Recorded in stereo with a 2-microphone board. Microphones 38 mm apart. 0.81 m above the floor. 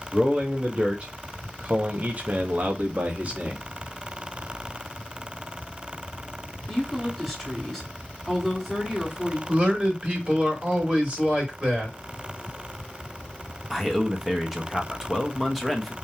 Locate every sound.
0.1 s a man speaking: 15° right (ahead or behind), 1.1 m; by 3.6 s 35° right (ahead or behind), 1.3 m
6.7 s a woman speaking: centre (ahead or behind), 2 m
9.5 s a man speaking: 30° right (ahead or behind), 2 m
13.7 s a man speaking: 5° right (ahead or behind), 1.0 m